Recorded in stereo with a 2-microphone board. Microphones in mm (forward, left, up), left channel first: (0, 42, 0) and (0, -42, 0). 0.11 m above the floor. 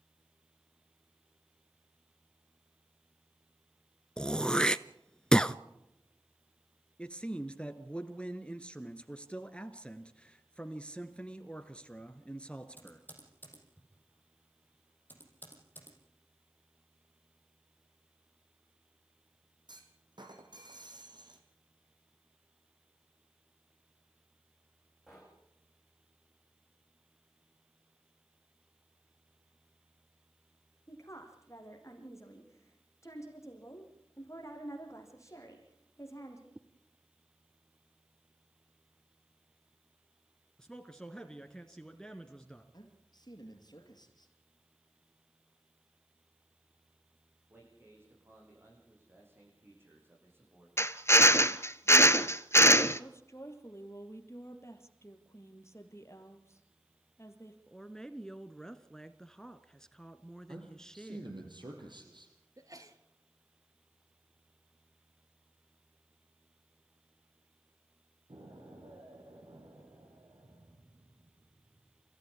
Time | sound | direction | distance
4.2 | throat clearing | 10° left (ahead or behind) | 0.6 m
7.0 | a man speaking | 15° left (ahead or behind) | 1.6 m
12.8 | typing on a keyboard | 20° left (ahead or behind) | 4.5 m
19.7 | a clunk | 60° right (ahead or behind) | 3 m
25.1 | knocking | 5° right (ahead or behind) | 8 m
30.9 | a woman speaking | 35° left (ahead or behind) | 5 m
36.5 | a whoosh | 10° right (ahead or behind) | 1.4 m
40.6 | a man speaking | 10° left (ahead or behind) | 1.4 m
42.7 | a man speaking | 55° left (ahead or behind) | 3 m
47.5 | a man speaking | 25° right (ahead or behind) | 8 m
50.8 | a drill | 30° left (ahead or behind) | 0.7 m
53.0 | a woman speaking | 35° left (ahead or behind) | 2.5 m
57.7 | a woman speaking | 5° left (ahead or behind) | 1.1 m
60.5 | a man speaking | 60° right (ahead or behind) | 4 m
62.6 | a sneeze | 45° right (ahead or behind) | 2 m
68.3 | an explosion | 80° right | 5.5 m